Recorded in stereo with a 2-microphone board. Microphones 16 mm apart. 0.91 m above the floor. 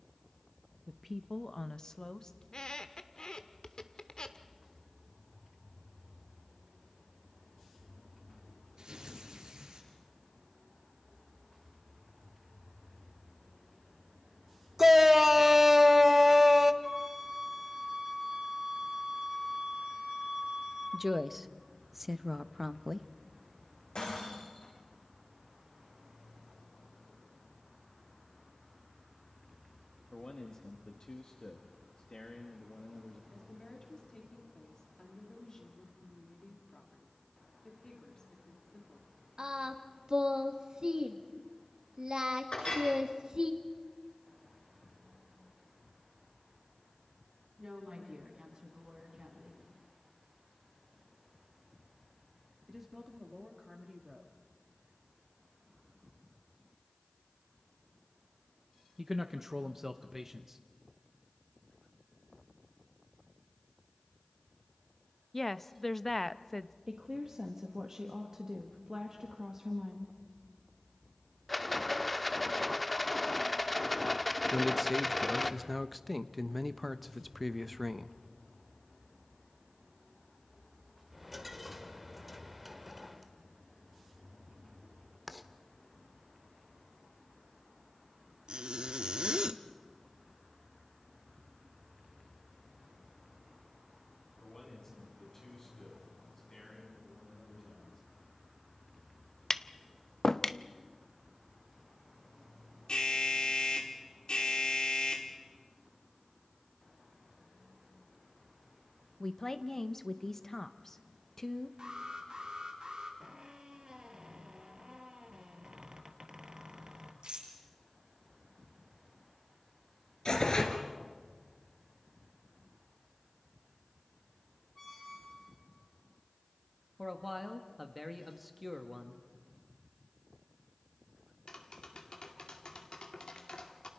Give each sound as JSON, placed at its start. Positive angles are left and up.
{"t": 0.9, "sound": "a woman speaking", "side_deg": -10, "distance_m": 0.8}
{"t": 2.4, "sound": "a squeak", "side_deg": 50, "distance_m": 1.1}
{"t": 8.8, "sound": "tearing paper", "side_deg": -60, "distance_m": 6.5}
{"t": 14.8, "sound": "a shout", "side_deg": -20, "distance_m": 1.2}
{"t": 16.8, "sound": "a flute", "side_deg": -10, "distance_m": 9.5}
{"t": 20.9, "sound": "a woman speaking", "side_deg": -10, "distance_m": 0.7}
{"t": 23.9, "sound": "breaking glass", "side_deg": 85, "distance_m": 9.0}
{"t": 30.1, "sound": "a man speaking", "side_deg": 60, "distance_m": 1.6}
{"t": 33.3, "sound": "a woman speaking", "side_deg": 50, "distance_m": 2.5}
{"t": 39.4, "sound": "singing", "side_deg": -55, "distance_m": 1.7}
{"t": 42.5, "sound": "a clink", "side_deg": 80, "distance_m": 7.5}
{"t": 47.6, "sound": "a woman speaking", "side_deg": -55, "distance_m": 8.0}
{"t": 52.7, "sound": "a woman speaking", "side_deg": -10, "distance_m": 1.8}
{"t": 59.0, "sound": "a man speaking", "side_deg": -20, "distance_m": 0.9}
{"t": 65.3, "sound": "a woman speaking", "side_deg": 15, "distance_m": 0.6}
{"t": 66.9, "sound": "a woman speaking", "side_deg": -35, "distance_m": 1.6}
{"t": 71.5, "sound": "a rattle", "side_deg": 5, "distance_m": 0.9}
{"t": 74.5, "sound": "a man speaking", "side_deg": 0, "distance_m": 0.8}
{"t": 81.1, "sound": "a dropped coin", "side_deg": -10, "distance_m": 1.3}
{"t": 85.3, "sound": "writing", "side_deg": -5, "distance_m": 0.9}
{"t": 88.5, "sound": "a zipper", "side_deg": -70, "distance_m": 0.8}
{"t": 94.4, "sound": "a man speaking", "side_deg": 25, "distance_m": 8.5}
{"t": 99.5, "sound": "tapping", "side_deg": 30, "distance_m": 0.6}
{"t": 102.9, "sound": "an alarm", "side_deg": 65, "distance_m": 2.5}
{"t": 109.2, "sound": "a woman speaking", "side_deg": 30, "distance_m": 0.9}
{"t": 111.8, "sound": "an alarm", "side_deg": -60, "distance_m": 3.5}
{"t": 113.2, "sound": "a squeak", "side_deg": -55, "distance_m": 1.8}
{"t": 117.2, "sound": "a rattle", "side_deg": -85, "distance_m": 5.0}
{"t": 120.2, "sound": "tearing paper", "side_deg": 50, "distance_m": 2.0}
{"t": 124.8, "sound": "a squeak", "side_deg": 20, "distance_m": 9.5}
{"t": 127.0, "sound": "a man speaking", "side_deg": 0, "distance_m": 1.3}
{"t": 131.5, "sound": "tapping", "side_deg": 70, "distance_m": 2.0}